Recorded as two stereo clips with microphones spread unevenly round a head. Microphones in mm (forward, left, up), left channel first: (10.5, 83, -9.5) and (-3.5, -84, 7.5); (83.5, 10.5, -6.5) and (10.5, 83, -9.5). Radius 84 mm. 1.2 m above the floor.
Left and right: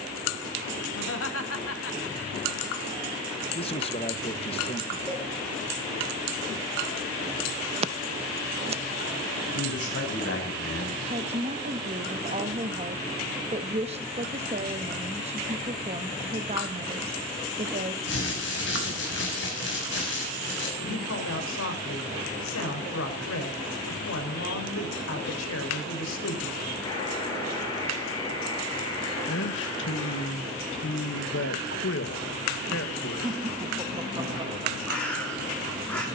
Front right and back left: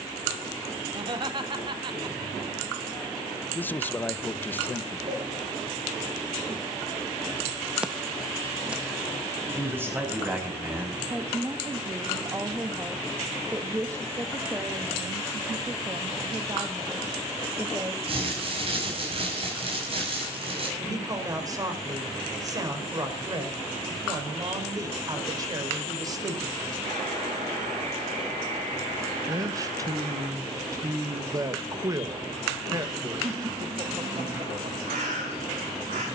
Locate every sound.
0.9 s laughter: 95° left, 1.6 m
3.5 s a man speaking: 30° left, 1.0 m
5.1 s a cowbell: 175° right, 7.5 m
7.8 s scissors: 145° right, 0.6 m
9.5 s a man speaking: 65° left, 7.5 m
11.1 s a woman speaking: 150° right, 1.3 m
18.0 s crumpling: 110° left, 6.5 m
20.8 s a man speaking: 80° left, 4.5 m
26.9 s a buzzer: 150° left, 9 m
29.3 s a man speaking: 80° left, 1.5 m
33.2 s laughter: 165° right, 1.5 m
34.9 s a bird: 165° left, 7 m